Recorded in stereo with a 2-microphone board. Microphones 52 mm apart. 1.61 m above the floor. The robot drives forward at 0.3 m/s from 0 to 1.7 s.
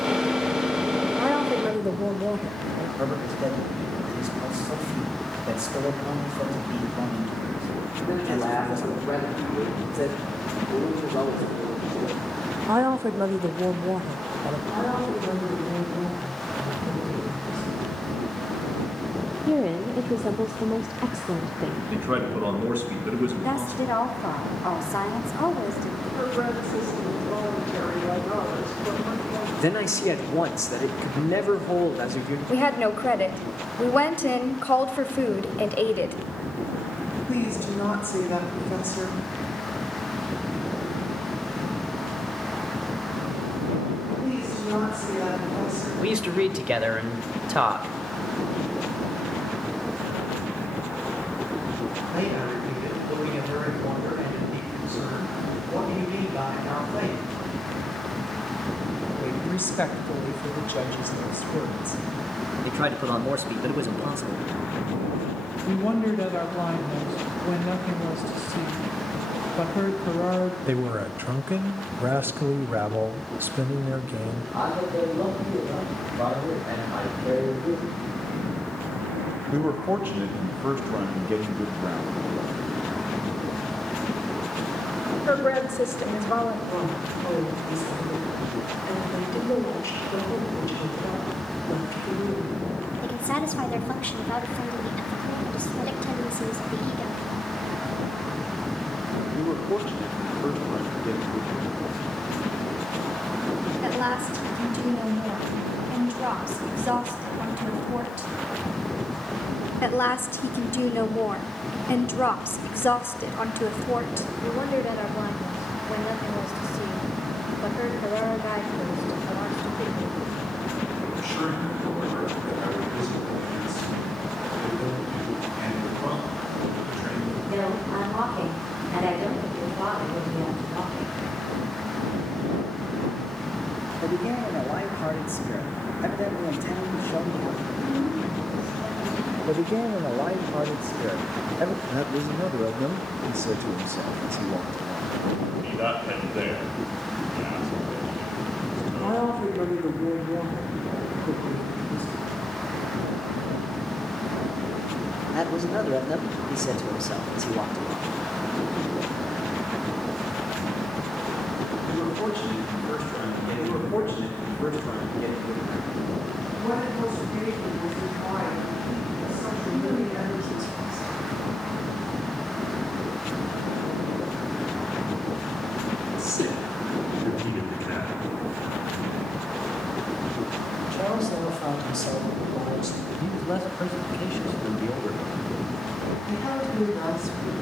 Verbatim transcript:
I don't think maybe the warm water. Herbert is dead. These pulses of heat that still upon the front of being thrown into it. Then to laugh as the friend said, I offered Mother the warm water. I offered Mother the warm water. Herein, it resembles the most excellent thing. They tried to put on more speed, but it was impossible. Thus did all thought, all science, all wisdom. Then I see at once that it could never hold as a good... We had no credit. We went in, called for food, and ate it. Please do not say that, Professor. Please do not say that, Professor. We used to read together and talk. Late, I repeated, looking at her in wonder and in deep concern. What do you mean by our faith? Waiting respectfully for the judge's next words. They tried to put on more speed, but it was impossible. We wondered at our blindness when nothing was to see, but heard Gerard. They were a drunken, rascally rabble, spending their game. We were fortunate in the first run in getting good ground. Her bread system is voluntary. They can satisfy their function without offending the ethical and aesthetic tendencies of the ego. We were fortunate in the first run in getting good ground. At last, he can do no more, and drops, exhausted, onto a thwart. At last he can do no more, and drops, exhausted, onto a thwart. We wondered at our blindness, when nothing was to see, but heard Carrera guidepost of our stupidity. Assuring you, however, that I would visit the lands, the ability and the trunk of the train. No, I'm walking, and I don't think your father will be out walking. They began in a light-hearted spirit, evidently intending to show me. They began in a light-hearted spirit. That was another of them, he said to himself as he walked along. You got them there. I offered money to warm water. That was another of them, he said to himself as he walked along. We were fortunate in the first run to get. We were fortunate in the first run to get good ground. What anticipation was required? Really energies Sit, repeated the cat. Charles now found himself obliged. He was less perspicacious than the older one. He held me thus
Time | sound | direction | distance
1.2 | a woman speaking | 15° right (ahead or behind) | 1.0 m
3.0 | a man speaking | 20° right (ahead or behind) | 2.5 m
8.1 | a man speaking | 70° left (ahead or behind) | 5.5 m
12.7 | a woman speaking | 60° right (ahead or behind) | 0.6 m
14.7 | a woman speaking | 5° left (ahead or behind) | 7.5 m
19.5 | a woman speaking | 15° right (ahead or behind) | 0.5 m
21.9 | a man speaking | 40° right (ahead or behind) | 2.5 m
23.4 | a woman speaking | 60° left (ahead or behind) | 1.4 m
26.1 | a woman speaking | 30° left (ahead or behind) | 4.5 m
29.6 | a man speaking | 70° left (ahead or behind) | 1.1 m
32.5 | a woman speaking | 45° left (ahead or behind) | 0.8 m
37.3 | a woman speaking | 40° left (ahead or behind) | 2.5 m
44.2 | a woman speaking | centre (ahead or behind) | 7.5 m
46.0 | a man speaking | 20° right (ahead or behind) | 1.1 m
52.1 | a man speaking | 35° right (ahead or behind) | 7.5 m
59.1 | a woman speaking | 40° left (ahead or behind) | 1.1 m
62.6 | a man speaking | 45° right (ahead or behind) | 0.9 m
65.7 | a woman speaking | 60° left (ahead or behind) | 2 m
70.7 | a man speaking | 45° right (ahead or behind) | 0.7 m
74.5 | a man speaking | 40° right (ahead or behind) | 9 m
79.5 | a man speaking | 35° right (ahead or behind) | 0.7 m
85.3 | a woman speaking | 55° left (ahead or behind) | 1.5 m
86.7 | a woman speaking | 75° left (ahead or behind) | 5 m
93.0 | a woman speaking | 25° left (ahead or behind) | 1.2 m
99.3 | a man speaking | 20° left (ahead or behind) | 0.7 m
103.8 | a woman speaking | 30° right (ahead or behind) | 1.9 m
109.8 | a woman speaking | 45° left (ahead or behind) | 0.8 m
114.4 | a woman speaking | 60° left (ahead or behind) | 1.3 m
121.2 | a man speaking | centre (ahead or behind) | 8.5 m
127.5 | a woman speaking | 40° right (ahead or behind) | 9 m
134.0 | a man speaking | 45° left (ahead or behind) | 1.6 m
137.8 | a woman speaking | 25° left (ahead or behind) | 7 m
139.5 | a man speaking | 35° right (ahead or behind) | 0.5 m
141.9 | a man speaking | 55° right (ahead or behind) | 1.1 m
145.6 | a man speaking | 10° right (ahead or behind) | 3.5 m
149.0 | a woman speaking | 30° left (ahead or behind) | 2 m
155.3 | a man speaking | 10° left (ahead or behind) | 1.4 m
161.9 | a man speaking | 25° left (ahead or behind) | 7 m
163.6 | a man speaking | 45° left (ahead or behind) | 2 m
166.5 | a woman speaking | 30° right (ahead or behind) | 3.5 m
169.7 | a woman speaking | 15° right (ahead or behind) | 6.5 m
176.2 | a man speaking | 80° left | 4.5 m
180.9 | a man speaking | 10° left (ahead or behind) | 4 m
183.2 | a man speaking | 55° left (ahead or behind) | 1.8 m
186.3 | a woman speaking | 85° left | 3.5 m